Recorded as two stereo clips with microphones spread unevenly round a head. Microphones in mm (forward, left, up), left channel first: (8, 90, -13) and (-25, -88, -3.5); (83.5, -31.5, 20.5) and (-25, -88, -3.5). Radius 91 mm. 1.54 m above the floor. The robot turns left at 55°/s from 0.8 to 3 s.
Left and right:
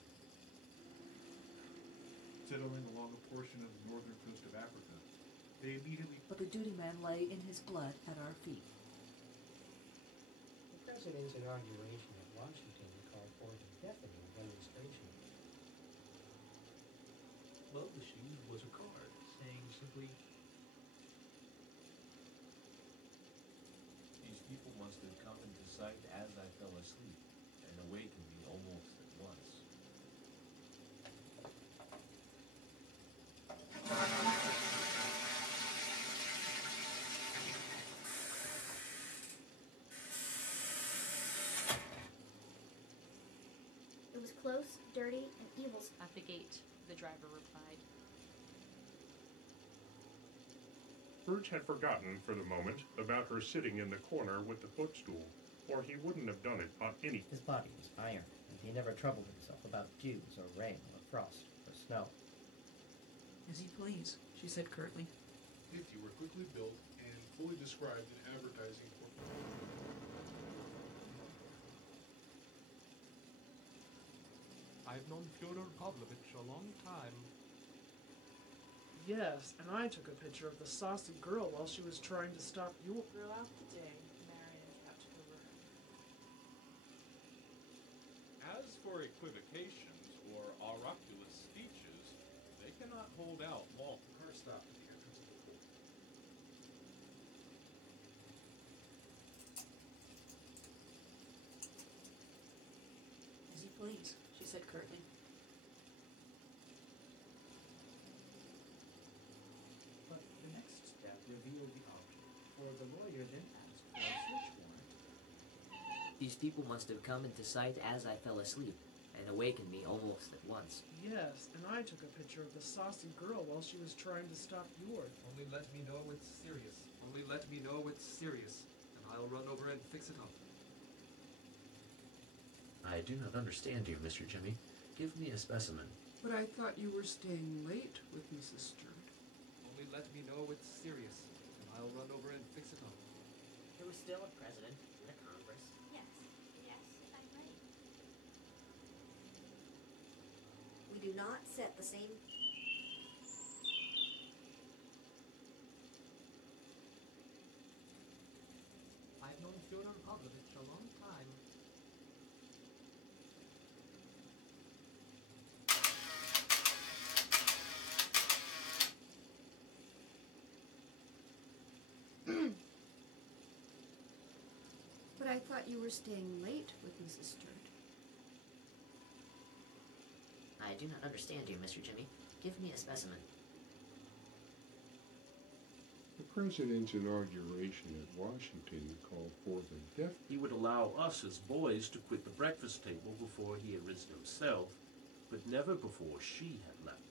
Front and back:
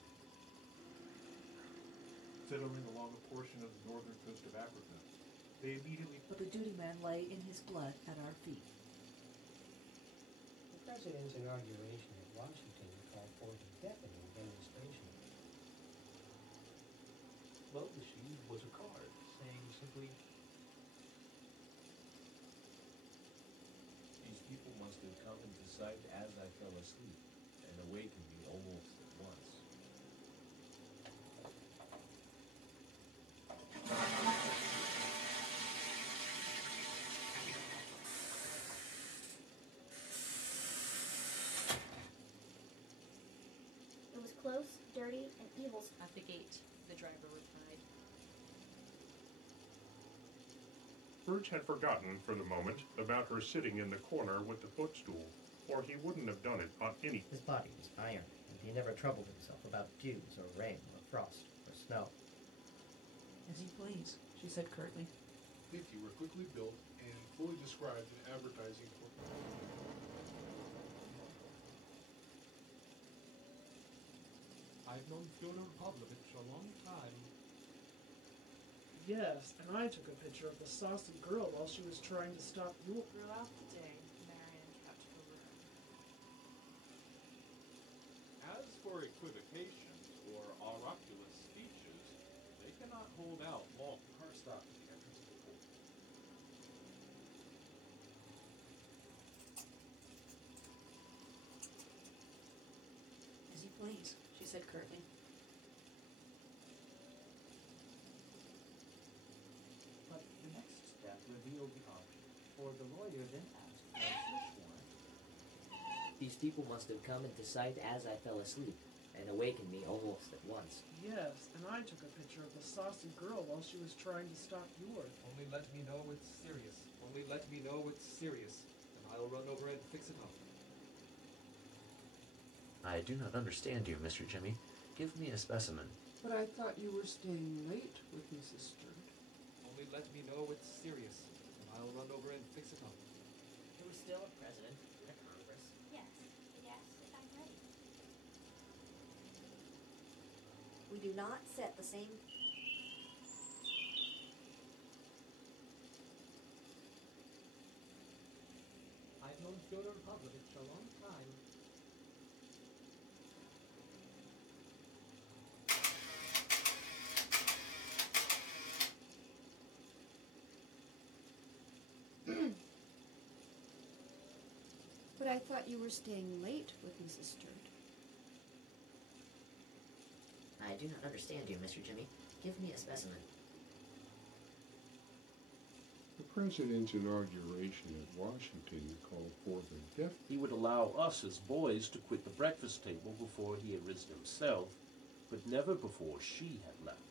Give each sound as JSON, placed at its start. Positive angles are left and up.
{"t": 2.5, "sound": "a man speaking", "azimuth_deg": 125, "distance_m": 0.9}
{"t": 6.3, "sound": "a woman speaking", "azimuth_deg": 145, "distance_m": 0.8}
{"t": 10.7, "sound": "a man speaking", "azimuth_deg": 125, "distance_m": 1.4}
{"t": 17.7, "sound": "a man speaking", "azimuth_deg": 110, "distance_m": 1.5}
{"t": 24.2, "sound": "a man speaking", "azimuth_deg": 180, "distance_m": 1.1}
{"t": 31.1, "sound": "a toilet flushing", "azimuth_deg": 150, "distance_m": 0.9}
{"t": 38.0, "sound": "a squeak", "azimuth_deg": 160, "distance_m": 0.8}
{"t": 44.1, "sound": "a woman speaking", "azimuth_deg": 110, "distance_m": 1.1}
{"t": 46.0, "sound": "a woman speaking", "azimuth_deg": 175, "distance_m": 0.6}
{"t": 51.3, "sound": "a man speaking", "azimuth_deg": -150, "distance_m": 0.7}
{"t": 57.3, "sound": "a man speaking", "azimuth_deg": 25, "distance_m": 0.7}
{"t": 63.5, "sound": "a woman speaking", "azimuth_deg": 110, "distance_m": 0.6}
{"t": 65.7, "sound": "a man speaking", "azimuth_deg": 125, "distance_m": 1.2}
{"t": 69.2, "sound": "an explosion", "azimuth_deg": 140, "distance_m": 0.8}
{"t": 74.8, "sound": "a man speaking", "azimuth_deg": 165, "distance_m": 0.5}
{"t": 79.0, "sound": "a woman speaking", "azimuth_deg": 170, "distance_m": 0.6}
{"t": 83.1, "sound": "a woman speaking", "azimuth_deg": -165, "distance_m": 0.9}
{"t": 88.4, "sound": "a man speaking", "azimuth_deg": 85, "distance_m": 0.6}
{"t": 94.1, "sound": "a man speaking", "azimuth_deg": 110, "distance_m": 1.4}
{"t": 99.3, "sound": "chewing", "azimuth_deg": 120, "distance_m": 1.4}
{"t": 103.5, "sound": "a woman speaking", "azimuth_deg": -160, "distance_m": 1.0}
{"t": 110.1, "sound": "a man speaking", "azimuth_deg": 120, "distance_m": 1.0}
{"t": 113.9, "sound": "a squeak", "azimuth_deg": -25, "distance_m": 0.6}
{"t": 116.2, "sound": "a man speaking", "azimuth_deg": 75, "distance_m": 0.6}
{"t": 120.9, "sound": "a woman speaking", "azimuth_deg": 105, "distance_m": 0.6}
{"t": 125.2, "sound": "a man speaking", "azimuth_deg": 115, "distance_m": 1.6}
{"t": 127.0, "sound": "a man speaking", "azimuth_deg": 85, "distance_m": 0.8}
{"t": 132.8, "sound": "a man speaking", "azimuth_deg": -70, "distance_m": 0.8}
{"t": 136.2, "sound": "a woman speaking", "azimuth_deg": 85, "distance_m": 0.7}
{"t": 139.6, "sound": "a man speaking", "azimuth_deg": -135, "distance_m": 0.8}
{"t": 143.8, "sound": "a man speaking", "azimuth_deg": 160, "distance_m": 0.9}
{"t": 145.9, "sound": "a woman speaking", "azimuth_deg": 110, "distance_m": 1.6}
{"t": 150.9, "sound": "a woman speaking", "azimuth_deg": 120, "distance_m": 1.2}
{"t": 152.3, "sound": "a bird", "azimuth_deg": 155, "distance_m": 0.9}
{"t": 159.2, "sound": "a man speaking", "azimuth_deg": 100, "distance_m": 0.9}
{"t": 165.7, "sound": "a camera shutter", "azimuth_deg": 60, "distance_m": 0.5}
{"t": 172.3, "sound": "throat clearing", "azimuth_deg": 175, "distance_m": 0.6}
{"t": 175.2, "sound": "a woman speaking", "azimuth_deg": -125, "distance_m": 0.6}
{"t": 180.6, "sound": "a man speaking", "azimuth_deg": 70, "distance_m": 0.9}
{"t": 186.2, "sound": "a man speaking", "azimuth_deg": -150, "distance_m": 0.6}
{"t": 190.3, "sound": "a man speaking", "azimuth_deg": -95, "distance_m": 0.6}